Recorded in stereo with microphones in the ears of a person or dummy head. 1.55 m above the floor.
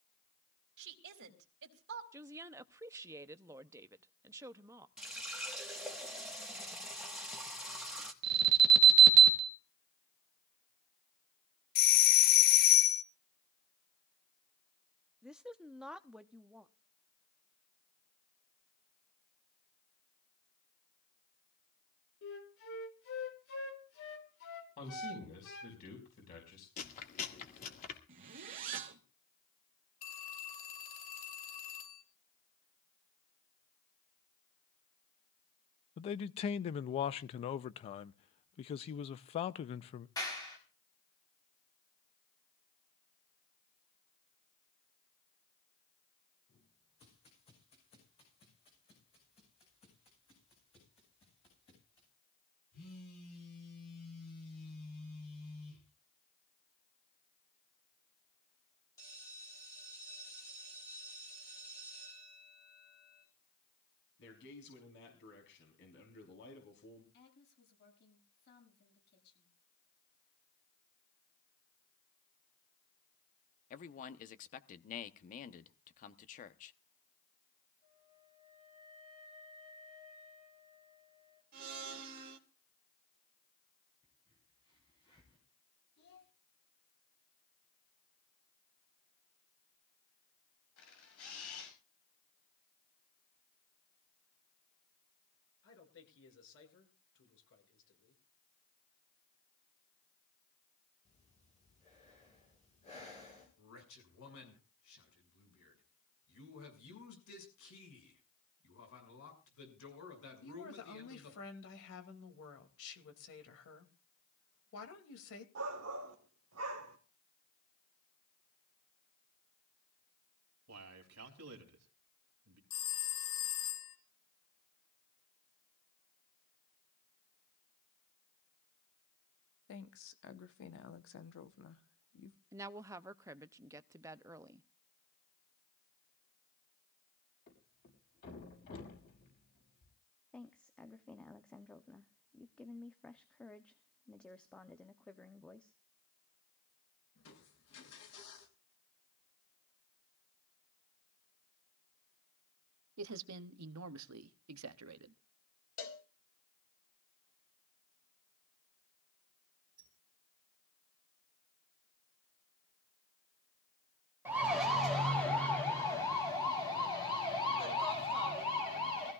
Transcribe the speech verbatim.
She isn't. It's not. Josiane appreciated Lord David and showed him off. This is not what you want. On seeing this, the Duke, the Duchess... But they detained him in Washington overtime because he was a fountain of information. Their gaze went in that direction, and under the light of a full... Agnes was working sums in the kitchen. Everyone is expected, nay, commanded, to come to church. I don't think he is a cipher, Toodles cried instantly. Wretched woman, shouted Bluebeard. You have used this key. You have unlocked the door of that you room at the, the end of the... You are the only friend I have in the world, she would say to her. Why don't you say... Why, I have calculated it. And be Thanks, Agrafena Alexandrovna. You've... Now we'll have our cribbage and get to bed early. Thanks, Agrafena Alexandrovna. You've given me fresh courage, Mitty responded in a quivering voice. It has been enormously exaggerated.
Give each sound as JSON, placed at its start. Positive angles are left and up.
{"t": 0.8, "sound": "a woman speaking", "side_deg": -70, "distance_m": 3.0}
{"t": 2.1, "sound": "a woman speaking", "side_deg": -20, "distance_m": 0.7}
{"t": 5.0, "sound": "a running tap", "side_deg": -5, "distance_m": 1.3}
{"t": 8.2, "sound": "an alarm", "side_deg": -50, "distance_m": 1.1}
{"t": 11.8, "sound": "a doorbell", "side_deg": 40, "distance_m": 0.7}
{"t": 15.2, "sound": "a woman speaking", "side_deg": -5, "distance_m": 0.6}
{"t": 22.2, "sound": "a flute", "side_deg": 65, "distance_m": 2.5}
{"t": 24.8, "sound": "a man speaking", "side_deg": 45, "distance_m": 5.0}
{"t": 26.8, "sound": "chewing", "side_deg": 40, "distance_m": 1.9}
{"t": 28.1, "sound": "a zipper", "side_deg": -35, "distance_m": 1.1}
{"t": 30.0, "sound": "a phone ringing", "side_deg": 45, "distance_m": 6.0}
{"t": 36.0, "sound": "a man speaking", "side_deg": 35, "distance_m": 0.5}
{"t": 40.2, "sound": "a clap", "side_deg": 15, "distance_m": 4.0}
{"t": 46.5, "sound": "footsteps", "side_deg": 30, "distance_m": 5.0}
{"t": 52.7, "sound": "a phone buzzing", "side_deg": 75, "distance_m": 8.0}
{"t": 59.0, "sound": "a bell", "side_deg": 20, "distance_m": 5.5}
{"t": 64.2, "sound": "a man speaking", "side_deg": 60, "distance_m": 4.0}
{"t": 67.1, "sound": "a woman speaking", "side_deg": 55, "distance_m": 7.5}
{"t": 73.7, "sound": "a man speaking", "side_deg": 40, "distance_m": 0.9}
{"t": 77.8, "sound": "a flute", "side_deg": 35, "distance_m": 6.5}
{"t": 81.5, "sound": "a blender", "side_deg": -55, "distance_m": 1.6}
{"t": 84.0, "sound": "a crack", "side_deg": 25, "distance_m": 4.5}
{"t": 86.0, "sound": "a child speaking", "side_deg": 55, "distance_m": 8.0}
{"t": 90.8, "sound": "a camera shutter", "side_deg": 85, "distance_m": 5.5}
{"t": 95.6, "sound": "a man speaking", "side_deg": 65, "distance_m": 7.0}
{"t": 101.0, "sound": "breathing", "side_deg": 35, "distance_m": 5.5}
{"t": 103.6, "sound": "a man speaking", "side_deg": 70, "distance_m": 6.0}
{"t": 110.4, "sound": "a woman speaking", "side_deg": 70, "distance_m": 2.5}
{"t": 115.5, "sound": "a shout", "side_deg": -70, "distance_m": 1.4}
{"t": 120.7, "sound": "a man speaking", "side_deg": -85, "distance_m": 3.0}
{"t": 122.7, "sound": "a phone ringing", "side_deg": 65, "distance_m": 1.6}
{"t": 129.7, "sound": "a woman speaking", "side_deg": 65, "distance_m": 1.0}
{"t": 132.5, "sound": "a woman speaking", "side_deg": -20, "distance_m": 0.5}
{"t": 137.5, "sound": "a thud", "side_deg": 50, "distance_m": 6.5}
{"t": 140.3, "sound": "a woman speaking", "side_deg": 5, "distance_m": 0.7}
{"t": 147.2, "sound": "crushing", "side_deg": 60, "distance_m": 7.5}
{"t": 153.0, "sound": "a man speaking", "side_deg": -85, "distance_m": 0.7}
{"t": 155.8, "sound": "a cowbell", "side_deg": 75, "distance_m": 2.0}
{"t": 159.8, "sound": "a squeak", "side_deg": -50, "distance_m": 3.0}
{"t": 164.2, "sound": "a siren", "side_deg": -10, "distance_m": 2.0}